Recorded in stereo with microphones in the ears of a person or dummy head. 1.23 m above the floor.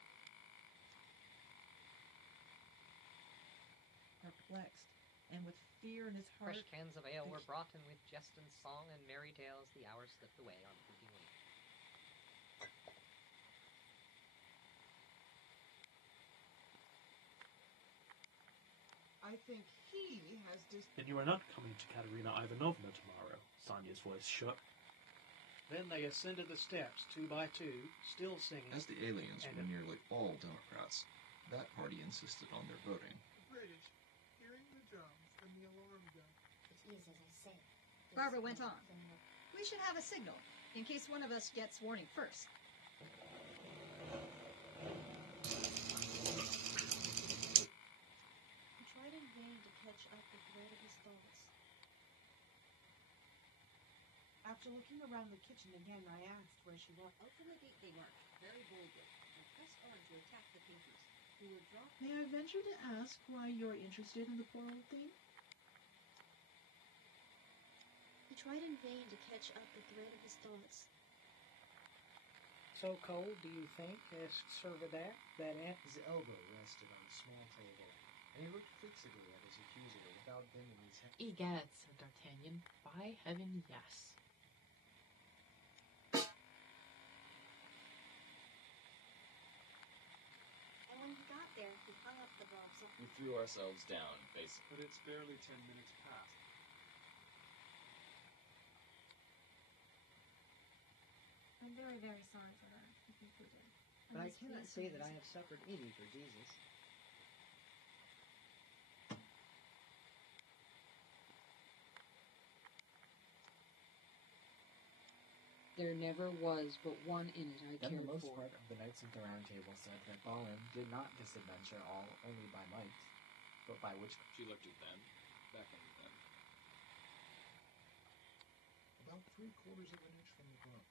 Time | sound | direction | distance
4.2 | a woman speaking | 60° right (ahead or behind) | 0.9 m
6.5 | a man speaking | 5° left (ahead or behind) | 0.6 m
12.6 | a clink | 20° left (ahead or behind) | 1.0 m
19.2 | a woman speaking | 10° right (ahead or behind) | 1.8 m
21.0 | a man speaking | 50° right (ahead or behind) | 0.8 m
25.7 | a man speaking | 10° left (ahead or behind) | 0.9 m
28.7 | a man speaking | 55° right (ahead or behind) | 0.9 m
33.4 | a woman speaking | 10° left (ahead or behind) | 1.0 m
36.7 | a woman speaking | 10° right (ahead or behind) | 1.4 m
38.2 | a woman speaking | 50° left (ahead or behind) | 0.8 m
43.0 | sawing | 5° right (ahead or behind) | 0.9 m
45.4 | dripping | 85° right | 0.8 m
48.8 | a woman speaking | 50° right (ahead or behind) | 1.6 m
54.4 | a woman speaking | 35° right (ahead or behind) | 0.8 m
57.2 | a woman speaking | 45° right (ahead or behind) | 1.0 m
62.0 | a woman speaking | 60° left (ahead or behind) | 0.9 m
68.3 | a woman speaking | 65° right (ahead or behind) | 0.7 m
72.8 | a man speaking | 15° left (ahead or behind) | 0.8 m
75.8 | a man speaking | 55° right (ahead or behind) | 1.5 m
81.2 | a woman speaking | centre (ahead or behind) | 1.2 m
86.1 | a snare drum | 15° right (ahead or behind) | 1.2 m
90.9 | a woman speaking | 55° right (ahead or behind) | 1.4 m
93.0 | a man speaking | 35° right (ahead or behind) | 1.5 m
94.7 | a man speaking | 45° right (ahead or behind) | 1.1 m
101.6 | a woman speaking | 70° left (ahead or behind) | 1.4 m
104.1 | a man speaking | 15° left (ahead or behind) | 0.5 m
109.1 | a thud | 15° left (ahead or behind) | 0.6 m
115.8 | a woman speaking | 30° left (ahead or behind) | 0.7 m
117.8 | a man speaking | 20° right (ahead or behind) | 1.1 m
124.3 | a man speaking | 35° left (ahead or behind) | 0.8 m
129.0 | a man speaking | 50° left (ahead or behind) | 1.1 m